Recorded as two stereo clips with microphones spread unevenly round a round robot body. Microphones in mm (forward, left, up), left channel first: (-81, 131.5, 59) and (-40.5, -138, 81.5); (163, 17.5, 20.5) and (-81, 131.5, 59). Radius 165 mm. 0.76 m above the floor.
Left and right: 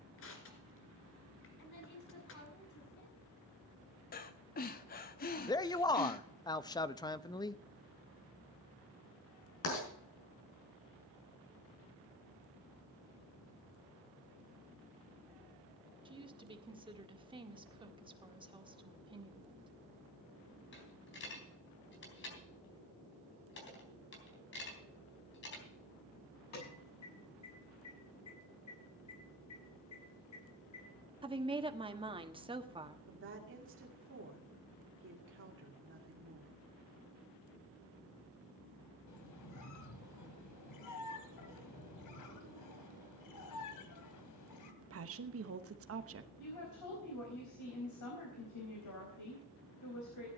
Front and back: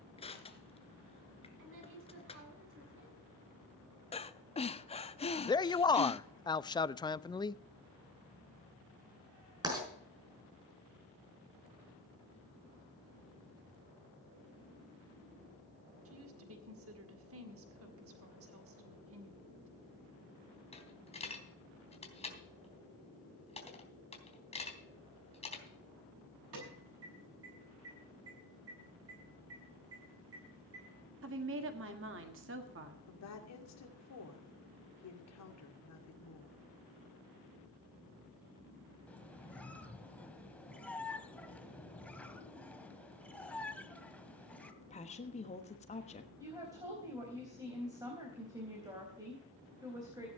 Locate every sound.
0.2 s crushing: 45° left, 1.8 m
1.6 s a woman speaking: 115° left, 8 m
4.1 s breathing: 40° left, 0.8 m
5.5 s a man speaking: 35° left, 0.5 m
9.6 s writing: 80° left, 6 m
16.1 s a woman speaking: 155° right, 1.9 m
20.7 s a dropped coin: 45° left, 3.5 m
26.5 s an alarm: 120° left, 7 m
31.2 s a woman speaking: 155° right, 1.6 m
33.1 s a woman speaking: 35° right, 2.5 m
39.1 s a squeak: 65° left, 1.4 m
44.8 s a woman speaking: 75° right, 1.1 m
46.4 s a woman speaking: 75° left, 4 m